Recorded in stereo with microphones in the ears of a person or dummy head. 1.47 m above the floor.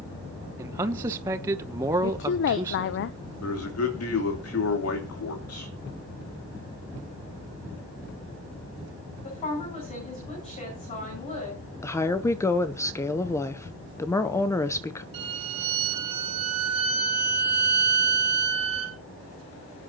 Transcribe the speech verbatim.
An unsuspected moral You're too late, Lyra. There's a good deal of pure white quartz. The farmer was in his woodshed sawing wood. The higher we go in the scale of life, the more onerous becomes.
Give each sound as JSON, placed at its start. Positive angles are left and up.
{"t": 0.6, "sound": "a man speaking", "side_deg": -15, "distance_m": 0.9}
{"t": 2.0, "sound": "a woman speaking", "side_deg": 70, "distance_m": 0.7}
{"t": 3.4, "sound": "a man speaking", "side_deg": 85, "distance_m": 3.5}
{"t": 9.2, "sound": "a woman speaking", "side_deg": 35, "distance_m": 9.5}
{"t": 11.8, "sound": "a woman speaking", "side_deg": 15, "distance_m": 0.6}
{"t": 15.1, "sound": "a violin", "side_deg": -30, "distance_m": 4.0}